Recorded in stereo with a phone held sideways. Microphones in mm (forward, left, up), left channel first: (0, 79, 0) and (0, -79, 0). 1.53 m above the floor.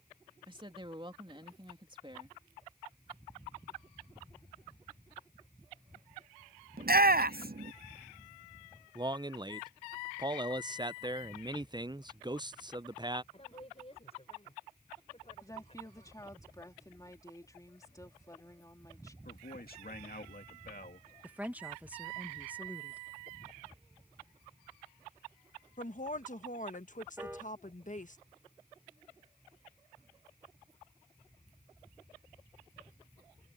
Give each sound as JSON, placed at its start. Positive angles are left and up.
{"t": 0.5, "sound": "a woman speaking", "side_deg": -30}
{"t": 6.8, "sound": "a shout", "side_deg": -75}
{"t": 8.9, "sound": "a man speaking", "side_deg": -30}
{"t": 13.3, "sound": "a woman speaking", "side_deg": 40}
{"t": 15.4, "sound": "a woman speaking", "side_deg": 20}
{"t": 19.2, "sound": "a man speaking", "side_deg": 75}
{"t": 21.2, "sound": "a woman speaking", "side_deg": -10}
{"t": 25.8, "sound": "a woman speaking", "side_deg": 55}
{"t": 27.2, "sound": "a piano", "side_deg": -15}